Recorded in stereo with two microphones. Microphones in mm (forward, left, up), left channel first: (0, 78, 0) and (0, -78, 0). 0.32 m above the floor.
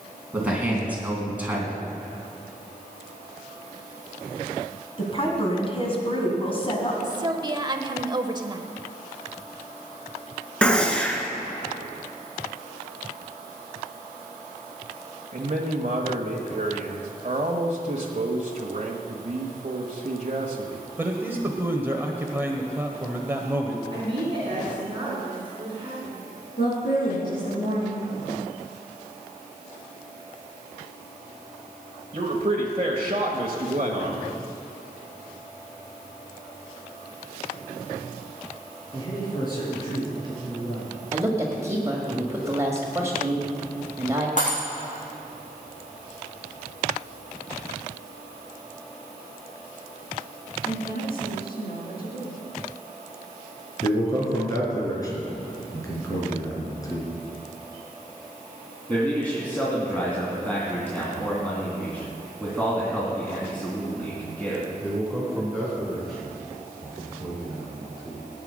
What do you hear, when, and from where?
0.3 s a man speaking: 10° right (ahead or behind), 3.5 m
5.0 s a woman speaking: 35° left (ahead or behind), 3 m
7.0 s a woman speaking: 30° right (ahead or behind), 1.0 m
10.6 s a gunshot: 5° left (ahead or behind), 1.5 m
15.3 s a man speaking: 45° right (ahead or behind), 1.3 m
21.0 s a man speaking: 15° right (ahead or behind), 1.1 m
23.9 s a woman speaking: 30° right (ahead or behind), 3 m
26.6 s a woman speaking: 75° left (ahead or behind), 4 m
32.1 s a man speaking: 40° right (ahead or behind), 1.4 m
38.9 s a man speaking: 30° left (ahead or behind), 6 m
41.1 s a woman speaking: 20° right (ahead or behind), 1.6 m
44.4 s breaking glass: 50° left (ahead or behind), 5 m
50.6 s a woman speaking: 70° left (ahead or behind), 4 m
53.8 s a man speaking: 25° left (ahead or behind), 4 m
58.9 s a man speaking: 10° left (ahead or behind), 2.5 m
64.8 s a man speaking: centre (ahead or behind), 3 m